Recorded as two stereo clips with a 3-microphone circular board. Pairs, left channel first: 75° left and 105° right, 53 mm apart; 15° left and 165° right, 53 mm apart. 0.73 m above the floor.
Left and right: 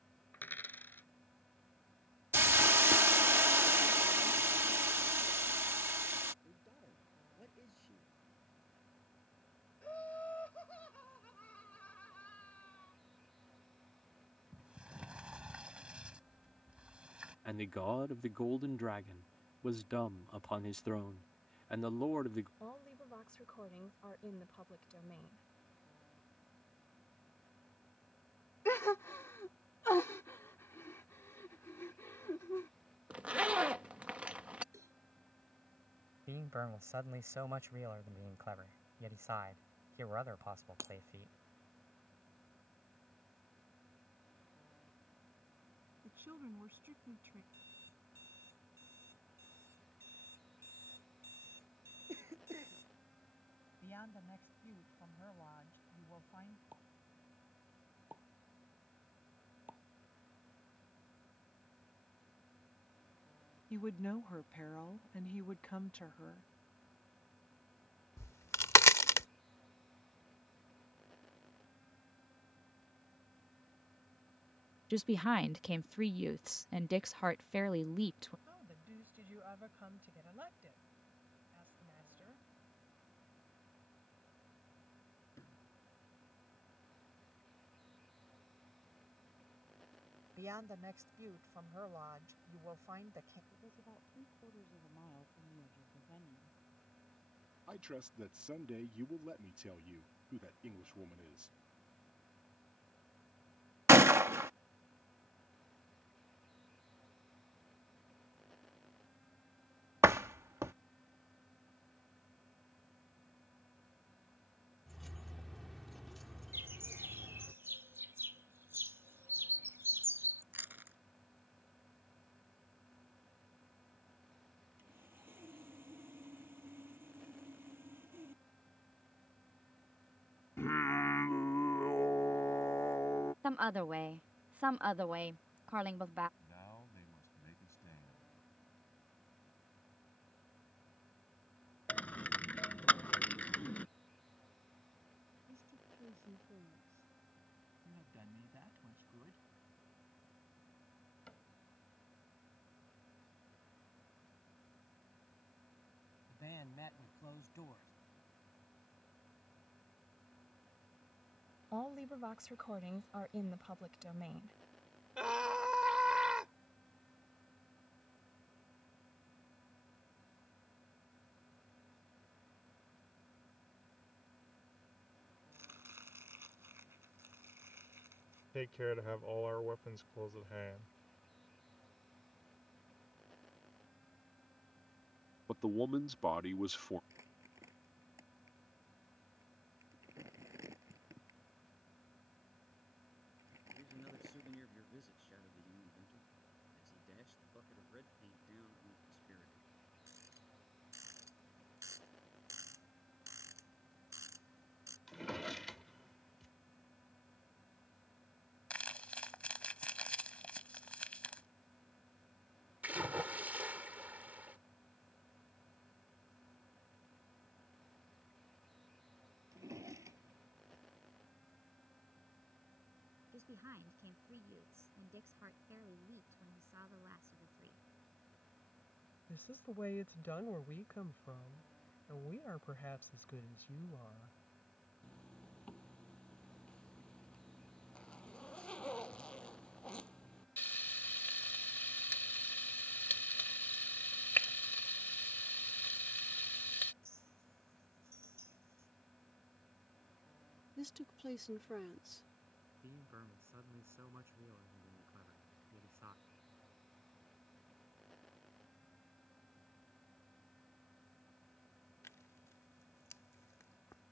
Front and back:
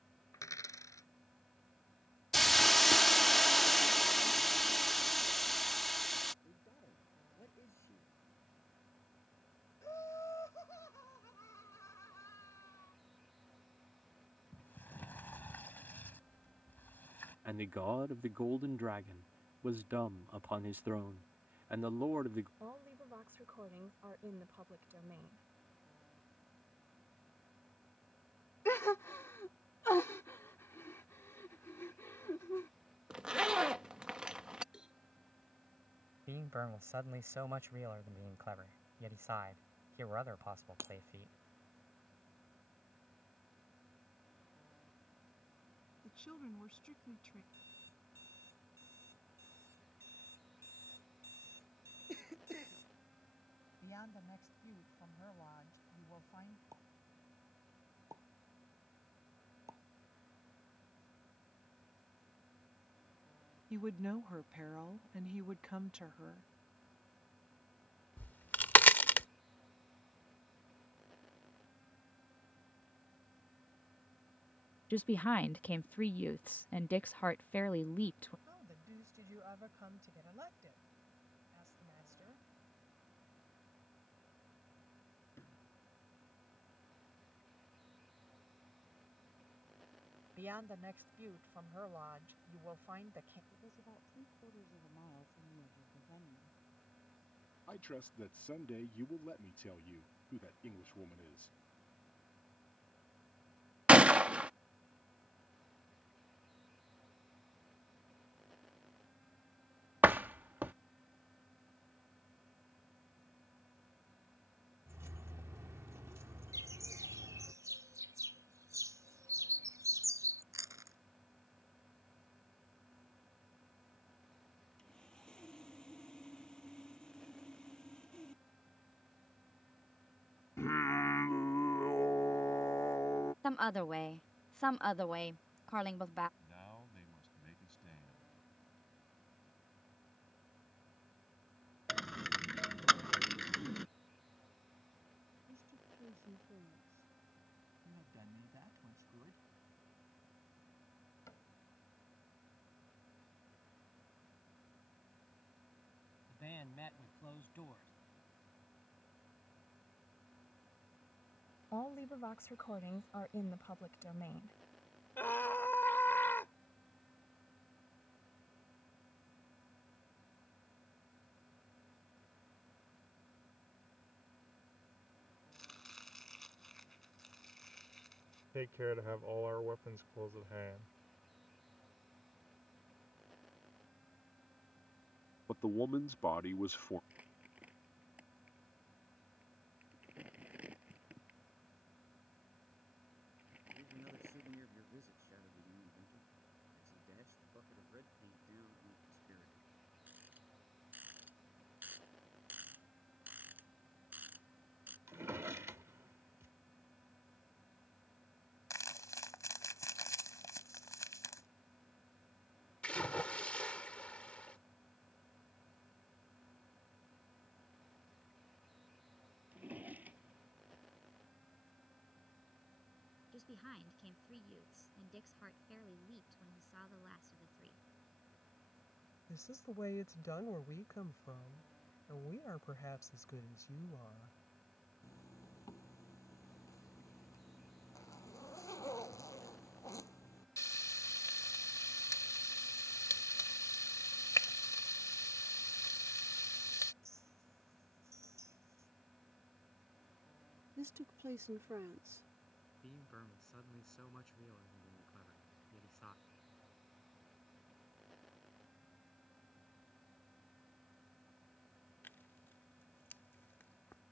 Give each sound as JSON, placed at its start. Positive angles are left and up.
{"t": 0.3, "sound": "a dropped coin", "azimuth_deg": 25}
{"t": 2.3, "sound": "a hiss", "azimuth_deg": -70}
{"t": 6.4, "sound": "a man speaking", "azimuth_deg": -15}
{"t": 9.8, "sound": "laughter", "azimuth_deg": 15}
{"t": 14.5, "sound": "a sliding door", "azimuth_deg": -35}
{"t": 17.4, "sound": "a man speaking", "azimuth_deg": 155}
{"t": 22.6, "sound": "a woman speaking", "azimuth_deg": 145}
{"t": 28.6, "sound": "a gasp", "azimuth_deg": 45}
{"t": 33.1, "sound": "a zipper", "azimuth_deg": -115}
{"t": 34.7, "sound": "a cowbell", "azimuth_deg": -90}
{"t": 36.3, "sound": "a man speaking", "azimuth_deg": -130}
{"t": 40.8, "sound": "breaking glass", "azimuth_deg": -130}
{"t": 46.0, "sound": "a woman speaking", "azimuth_deg": -60}
{"t": 47.5, "sound": "an alarm clock", "azimuth_deg": -135}
{"t": 52.1, "sound": "a cough", "azimuth_deg": -80}
{"t": 53.8, "sound": "a woman speaking", "azimuth_deg": 30}
{"t": 56.7, "sound": "a pop", "azimuth_deg": -160}
{"t": 63.7, "sound": "a woman speaking", "azimuth_deg": 130}
{"t": 68.2, "sound": "a crack", "azimuth_deg": 65}
{"t": 74.9, "sound": "a woman speaking", "azimuth_deg": -25}
{"t": 78.5, "sound": "a woman speaking", "azimuth_deg": -155}
{"t": 85.4, "sound": "a sliding door", "azimuth_deg": 55}
{"t": 90.4, "sound": "a woman speaking", "azimuth_deg": -115}
{"t": 93.5, "sound": "a woman speaking", "azimuth_deg": 20}
{"t": 97.7, "sound": "a man speaking", "azimuth_deg": -40}
{"t": 103.9, "sound": "a gunshot", "azimuth_deg": -105}
{"t": 110.0, "sound": "a door slam", "azimuth_deg": -115}
{"t": 114.9, "sound": "keys jangling", "azimuth_deg": 160}
{"t": 116.5, "sound": "a bird", "azimuth_deg": -145}
{"t": 120.5, "sound": "chewing", "azimuth_deg": -155}
{"t": 124.8, "sound": "sawing", "azimuth_deg": -60}
{"t": 130.6, "sound": "singing", "azimuth_deg": 40}
{"t": 133.4, "sound": "a woman speaking", "azimuth_deg": -60}
{"t": 136.4, "sound": "a man speaking", "azimuth_deg": 95}
{"t": 141.9, "sound": "a dropped coin", "azimuth_deg": 100}
{"t": 145.5, "sound": "a woman speaking", "azimuth_deg": -130}
{"t": 147.8, "sound": "a man speaking", "azimuth_deg": -155}
{"t": 151.3, "sound": "a cupboard door", "azimuth_deg": 5}
{"t": 156.3, "sound": "a man speaking", "azimuth_deg": 70}
{"t": 161.7, "sound": "a woman speaking", "azimuth_deg": -25}
{"t": 165.2, "sound": "a scream", "azimuth_deg": -30}
{"t": 175.5, "sound": "chopping", "azimuth_deg": -70}
{"t": 178.5, "sound": "a man speaking", "azimuth_deg": 165}
{"t": 185.5, "sound": "a man speaking", "azimuth_deg": -10}
{"t": 187.1, "sound": "crumpling", "azimuth_deg": -100}
{"t": 193.8, "sound": "a man speaking", "azimuth_deg": 165}
{"t": 200.1, "sound": "a rattle", "azimuth_deg": -110}
{"t": 205.1, "sound": "a drawer", "azimuth_deg": 160}
{"t": 208.7, "sound": "crumpling", "azimuth_deg": 10}
{"t": 212.8, "sound": "a splash", "azimuth_deg": -50}
{"t": 219.5, "sound": "a drawer", "azimuth_deg": -110}
{"t": 223.3, "sound": "a woman speaking", "azimuth_deg": -75}
{"t": 229.3, "sound": "a woman speaking", "azimuth_deg": 25}
{"t": 235.0, "sound": "a zipper", "azimuth_deg": 5}
{"t": 240.6, "sound": "frying", "azimuth_deg": 25}
{"t": 247.0, "sound": "a clink", "azimuth_deg": -140}
{"t": 250.8, "sound": "a woman speaking", "azimuth_deg": 165}
{"t": 252.8, "sound": "a man speaking", "azimuth_deg": -70}
{"t": 262.0, "sound": "tearing paper", "azimuth_deg": 60}